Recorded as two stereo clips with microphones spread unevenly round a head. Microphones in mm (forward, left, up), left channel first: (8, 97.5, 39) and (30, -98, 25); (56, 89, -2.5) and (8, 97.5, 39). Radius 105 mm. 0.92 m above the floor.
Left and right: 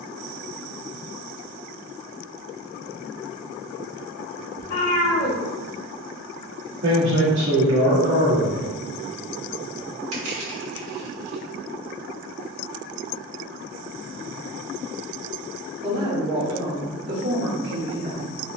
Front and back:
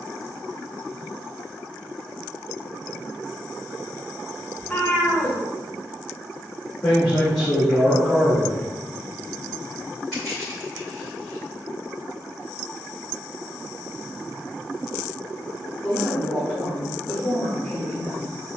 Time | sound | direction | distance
4.6 | a cat meowing | 50° left | 1.3 m
6.8 | a man speaking | 60° right | 1.5 m
10.1 | crushing | 105° right | 1.6 m
15.8 | a woman speaking | 35° right | 1.8 m